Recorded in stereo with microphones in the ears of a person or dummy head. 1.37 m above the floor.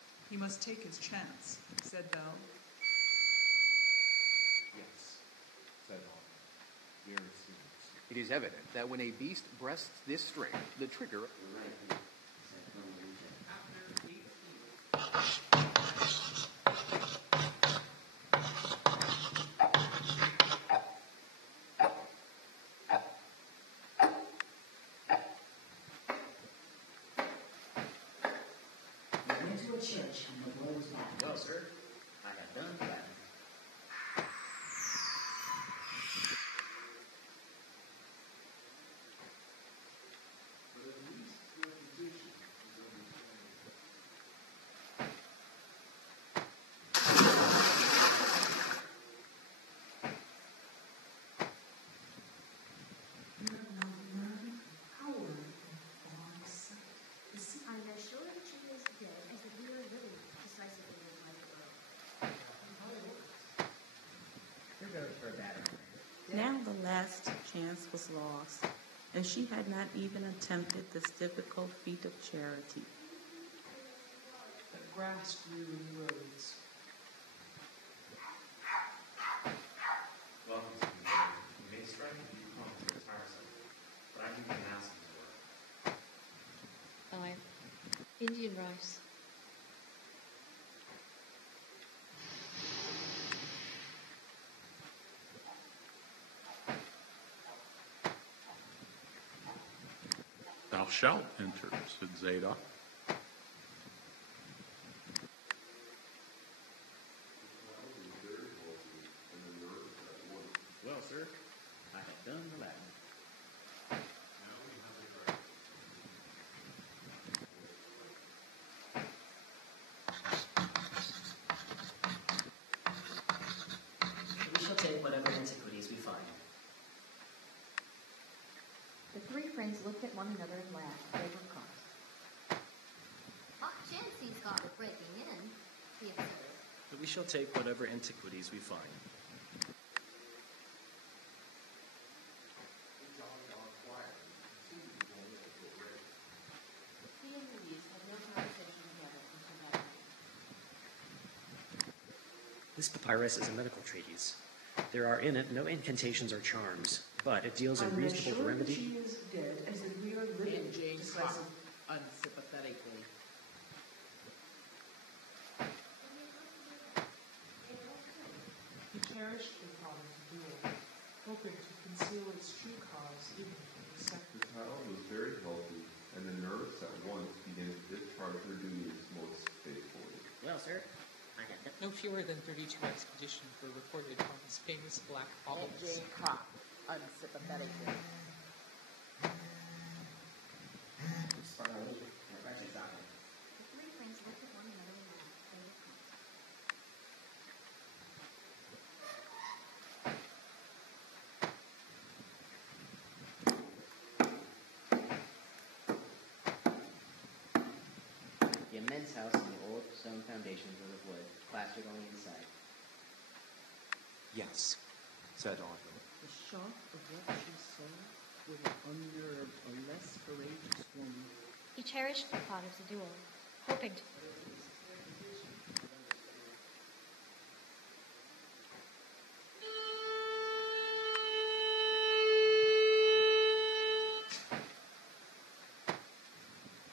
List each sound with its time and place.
0.3 s a woman speaking: 70° left (ahead or behind), 1.1 m
2.8 s a flute: 60° right (ahead or behind), 0.6 m
4.7 s a man speaking: 30° left (ahead or behind), 1.5 m
8.1 s a man speaking: 10° right (ahead or behind), 0.5 m
11.4 s a man speaking: 80° right, 2.5 m
13.4 s a man speaking: 75° right (ahead or behind), 5 m
14.9 s writing: 20° right (ahead or behind), 0.6 m
19.6 s ticking: 55° left (ahead or behind), 0.6 m
26.1 s chopping: 15° right (ahead or behind), 1.5 m
29.2 s a man speaking: 70° left (ahead or behind), 9.5 m
31.2 s a man speaking: 25° left (ahead or behind), 2.5 m
33.9 s a bird: 45° left (ahead or behind), 7.5 m
40.7 s a man speaking: 60° left (ahead or behind), 9.5 m
46.9 s a splash: 80° left, 1.1 m
53.4 s a woman speaking: 90° right, 7.5 m
57.7 s a woman speaking: 60° left (ahead or behind), 0.9 m
62.4 s a man speaking: 60° left (ahead or behind), 1.9 m
64.8 s a man speaking: 15° left (ahead or behind), 1.8 m
66.3 s a woman speaking: 70° right (ahead or behind), 0.7 m
73.0 s a woman speaking: 20° left (ahead or behind), 4.5 m
74.7 s a woman speaking: 35° right (ahead or behind), 5 m
78.2 s a dog barking: 45° left (ahead or behind), 9 m
80.5 s a man speaking: 70° left (ahead or behind), 5.5 m
87.1 s a woman speaking: 40° left (ahead or behind), 0.7 m
92.1 s an explosion: 15° left (ahead or behind), 4 m
95.4 s ticking: 40° right (ahead or behind), 4 m
100.7 s a man speaking: 70° right (ahead or behind), 0.6 m
107.4 s a man speaking: 15° left (ahead or behind), 4 m
110.8 s a man speaking: 30° left (ahead or behind), 0.7 m
114.4 s a man speaking: 65° left (ahead or behind), 3.5 m
120.1 s writing: 70° right (ahead or behind), 0.5 m
124.5 s a man speaking: 80° left, 2.5 m
129.1 s a woman speaking: 25° right (ahead or behind), 1.6 m
133.6 s a woman speaking: 75° right (ahead or behind), 1.0 m
136.9 s a man speaking: 50° right (ahead or behind), 0.6 m
143.0 s a man speaking: 10° left (ahead or behind), 3.5 m
147.2 s a woman speaking: 25° left (ahead or behind), 2 m
152.8 s a man speaking: 50° right (ahead or behind), 0.6 m
157.8 s a woman speaking: 50° right (ahead or behind), 2 m
160.4 s a woman speaking: 80° left, 0.8 m
166.0 s a woman speaking: 65° right (ahead or behind), 2.5 m
168.9 s a woman speaking: 30° right (ahead or behind), 2.5 m
174.3 s a man speaking: 20° left (ahead or behind), 2.5 m
180.4 s a man speaking: 55° right (ahead or behind), 0.7 m
181.8 s a woman speaking: 35° left (ahead or behind), 0.7 m
185.5 s a woman speaking: 20° right (ahead or behind), 0.8 m
187.4 s a phone buzzing: 45° left (ahead or behind), 1.1 m
191.3 s a man speaking: 30° right (ahead or behind), 2 m
193.6 s a woman speaking: 85° right, 1.5 m
199.0 s a squeak: 55° right (ahead or behind), 0.5 m
203.5 s hammering: 60° right (ahead or behind), 0.7 m
208.7 s a man speaking: 5° left (ahead or behind), 1.3 m
214.3 s a man speaking: 20° right (ahead or behind), 0.5 m
216.2 s a woman speaking: 40° right (ahead or behind), 0.6 m
221.8 s a woman speaking: 5° left (ahead or behind), 1.0 m
224.1 s a man speaking: 45° right (ahead or behind), 5.5 m
229.6 s a violin: 25° right (ahead or behind), 5.5 m
234.3 s tapping: 75° left (ahead or behind), 2 m